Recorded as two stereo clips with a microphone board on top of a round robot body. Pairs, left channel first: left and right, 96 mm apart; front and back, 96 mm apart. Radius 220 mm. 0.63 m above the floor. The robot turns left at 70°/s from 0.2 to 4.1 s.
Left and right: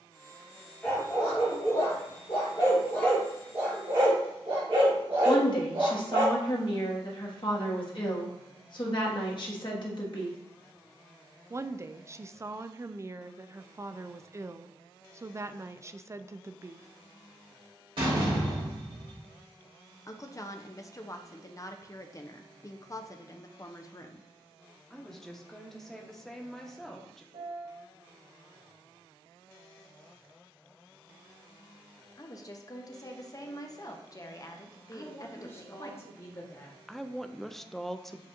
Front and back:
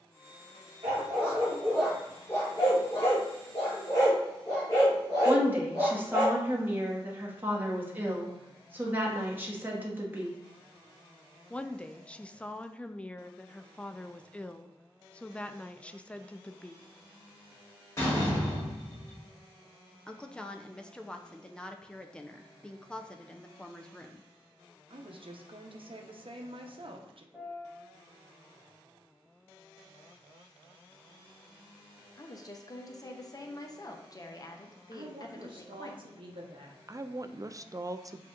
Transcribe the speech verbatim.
One day she saw in her mirror that her father was ill, so that night she said to the Beast, One day she saw in her mirror that her father was ill, so that night she said to the Beast. Uncle John and Mister Watson did not appear at dinner, being closeted in the former's room. I was just going to say the same myself. I was just going to say the same myself, Jerry added, being evidently quite... I want your stall to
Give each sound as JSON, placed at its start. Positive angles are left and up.
{"t": 0.8, "sound": "a dog barking", "azimuth_deg": 170, "distance_m": 1.8}
{"t": 5.2, "sound": "a woman speaking", "azimuth_deg": 115, "distance_m": 1.6}
{"t": 11.5, "sound": "a woman speaking", "azimuth_deg": -65, "distance_m": 0.5}
{"t": 18.0, "sound": "a door slam", "azimuth_deg": -60, "distance_m": 2.5}
{"t": 20.1, "sound": "a woman speaking", "azimuth_deg": 75, "distance_m": 0.7}
{"t": 24.9, "sound": "a woman speaking", "azimuth_deg": 175, "distance_m": 0.9}
{"t": 27.3, "sound": "a piano", "azimuth_deg": -85, "distance_m": 0.5}
{"t": 32.2, "sound": "a woman speaking", "azimuth_deg": 45, "distance_m": 0.9}
{"t": 34.9, "sound": "a woman speaking", "azimuth_deg": 150, "distance_m": 1.0}
{"t": 36.9, "sound": "a woman speaking", "azimuth_deg": 175, "distance_m": 0.5}